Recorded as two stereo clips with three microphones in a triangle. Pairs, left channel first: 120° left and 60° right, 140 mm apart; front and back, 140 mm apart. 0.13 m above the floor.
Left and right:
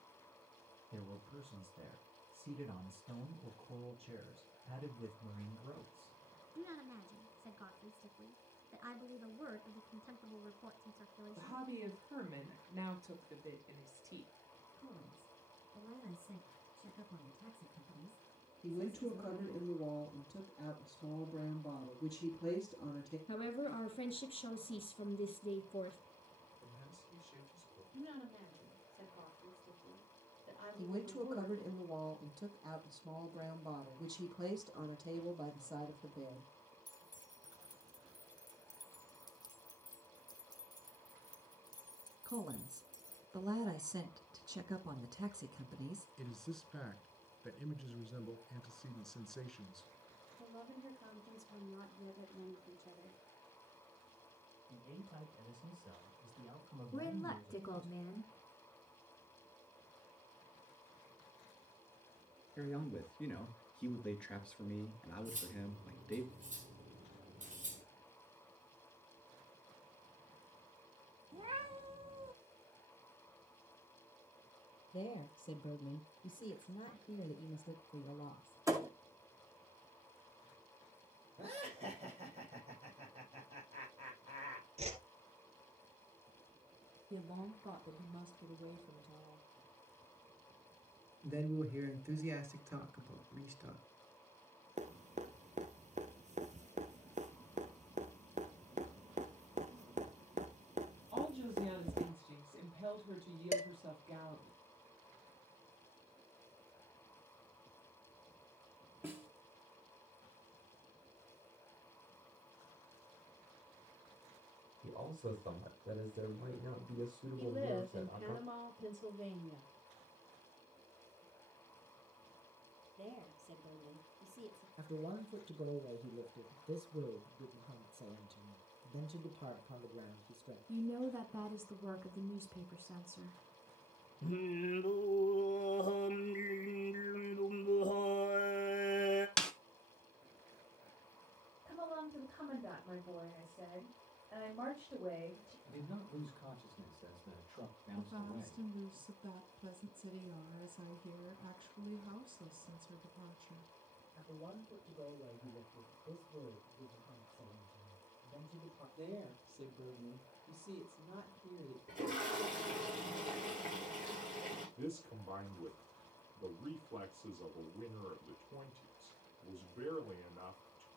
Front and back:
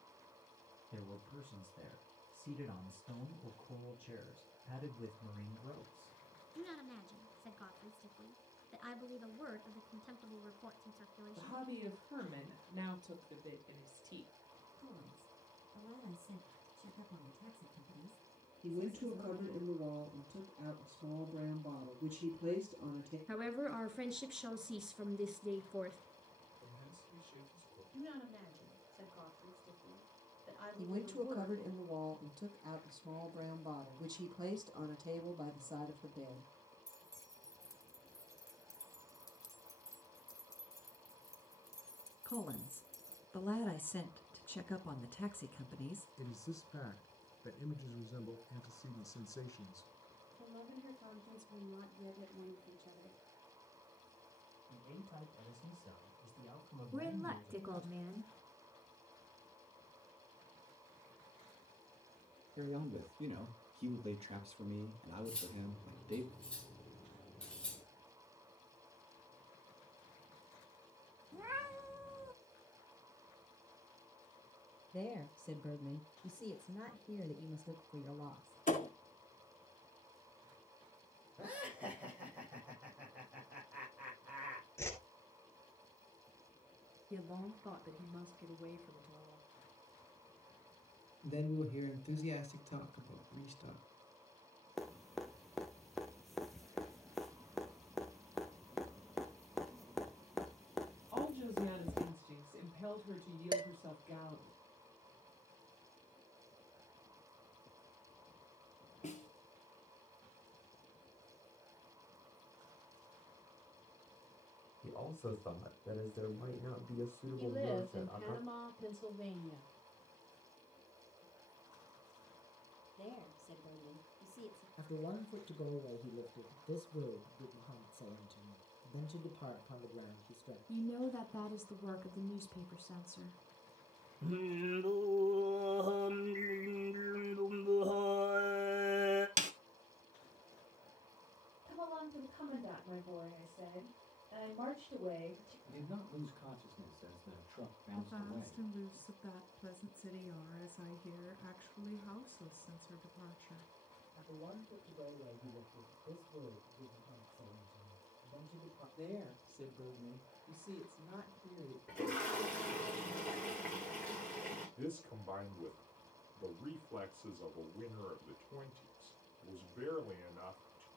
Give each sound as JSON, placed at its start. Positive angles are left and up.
{"t": 0.9, "sound": "a man speaking", "azimuth_deg": -105, "distance_m": 8.5}
{"t": 6.5, "sound": "a woman speaking", "azimuth_deg": -90, "distance_m": 1.5}
{"t": 11.4, "sound": "a woman speaking", "azimuth_deg": -125, "distance_m": 3.5}
{"t": 14.8, "sound": "a woman speaking", "azimuth_deg": -135, "distance_m": 9.5}
{"t": 18.6, "sound": "a woman speaking", "azimuth_deg": -150, "distance_m": 3.0}
{"t": 23.3, "sound": "a woman speaking", "azimuth_deg": 95, "distance_m": 2.0}
{"t": 26.6, "sound": "a man speaking", "azimuth_deg": -125, "distance_m": 9.0}
{"t": 27.9, "sound": "a woman speaking", "azimuth_deg": -95, "distance_m": 6.0}
{"t": 30.8, "sound": "a woman speaking", "azimuth_deg": -120, "distance_m": 3.5}
{"t": 36.9, "sound": "keys jangling", "azimuth_deg": 65, "distance_m": 1.5}
{"t": 42.2, "sound": "a woman speaking", "azimuth_deg": -60, "distance_m": 1.7}
{"t": 46.2, "sound": "a man speaking", "azimuth_deg": 35, "distance_m": 1.4}
{"t": 50.4, "sound": "a woman speaking", "azimuth_deg": -125, "distance_m": 4.0}
{"t": 54.7, "sound": "a man speaking", "azimuth_deg": -115, "distance_m": 8.5}
{"t": 56.9, "sound": "a woman speaking", "azimuth_deg": 135, "distance_m": 1.2}
{"t": 62.6, "sound": "a man speaking", "azimuth_deg": -160, "distance_m": 2.5}
{"t": 65.2, "sound": "cutlery clinking", "azimuth_deg": -80, "distance_m": 2.5}
{"t": 71.3, "sound": "a cat meowing", "azimuth_deg": -110, "distance_m": 1.4}
{"t": 74.9, "sound": "a woman speaking", "azimuth_deg": 80, "distance_m": 2.0}
{"t": 78.7, "sound": "a thud", "azimuth_deg": 5, "distance_m": 2.0}
{"t": 81.4, "sound": "laughter", "azimuth_deg": -100, "distance_m": 6.5}
{"t": 84.8, "sound": "a whoosh", "azimuth_deg": -65, "distance_m": 1.9}
{"t": 87.1, "sound": "a woman speaking", "azimuth_deg": -105, "distance_m": 2.5}
{"t": 91.2, "sound": "a man speaking", "azimuth_deg": 5, "distance_m": 2.5}
{"t": 94.8, "sound": "dripping", "azimuth_deg": -90, "distance_m": 0.8}
{"t": 101.1, "sound": "a woman speaking", "azimuth_deg": -105, "distance_m": 4.5}
{"t": 103.5, "sound": "dishes clattering", "azimuth_deg": 125, "distance_m": 1.5}
{"t": 109.0, "sound": "a snare drum", "azimuth_deg": 10, "distance_m": 2.0}
{"t": 114.8, "sound": "a man speaking", "azimuth_deg": -75, "distance_m": 6.0}
{"t": 117.4, "sound": "a woman speaking", "azimuth_deg": -85, "distance_m": 4.5}
{"t": 123.0, "sound": "a woman speaking", "azimuth_deg": -35, "distance_m": 3.5}
{"t": 124.8, "sound": "a man speaking", "azimuth_deg": -30, "distance_m": 2.0}
{"t": 130.7, "sound": "a woman speaking", "azimuth_deg": -30, "distance_m": 1.3}
{"t": 134.2, "sound": "singing", "azimuth_deg": 140, "distance_m": 1.2}
{"t": 139.4, "sound": "a snare drum", "azimuth_deg": -155, "distance_m": 1.0}
{"t": 141.7, "sound": "a woman speaking", "azimuth_deg": -135, "distance_m": 6.0}
{"t": 145.7, "sound": "a man speaking", "azimuth_deg": -115, "distance_m": 9.5}
{"t": 148.0, "sound": "a woman speaking", "azimuth_deg": -70, "distance_m": 1.3}
{"t": 154.2, "sound": "a man speaking", "azimuth_deg": -135, "distance_m": 7.0}
{"t": 159.0, "sound": "a woman speaking", "azimuth_deg": -100, "distance_m": 5.0}
{"t": 161.9, "sound": "a toilet flushing", "azimuth_deg": -85, "distance_m": 7.0}
{"t": 164.8, "sound": "a man speaking", "azimuth_deg": -105, "distance_m": 8.0}